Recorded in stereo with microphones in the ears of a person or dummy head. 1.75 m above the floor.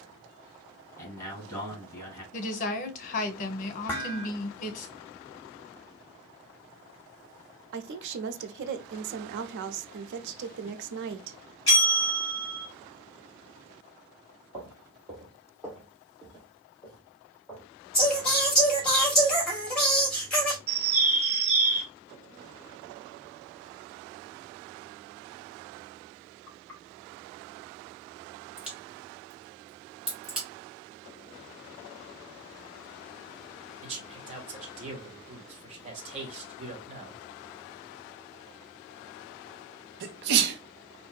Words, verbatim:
And now dawned the unhappy. The desire to hide them may often be its... I think she must have hid it in some outhouse and fetched it the next night. Such a deal with foods for she has taste, you don't know.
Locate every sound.
1.0 s a man speaking: 15° left (ahead or behind), 3 m
2.3 s a woman speaking: 45° left (ahead or behind), 1.0 m
3.9 s dishes clattering: 5° left (ahead or behind), 0.9 m
7.7 s a woman speaking: 60° right (ahead or behind), 0.6 m
11.7 s a bell: 25° left (ahead or behind), 3 m
14.5 s footsteps: 25° right (ahead or behind), 2.5 m; by 17.7 s 10° left (ahead or behind), 3.5 m
17.9 s singing: 5° left (ahead or behind), 3 m
20.7 s a bird: 50° right (ahead or behind), 0.7 m
26.5 s knocking: 10° left (ahead or behind), 2.5 m
28.6 s a crack: 5° right (ahead or behind), 1.7 m
33.8 s a man speaking: 40° right (ahead or behind), 1.2 m
40.0 s a sneeze: 65° right (ahead or behind), 0.8 m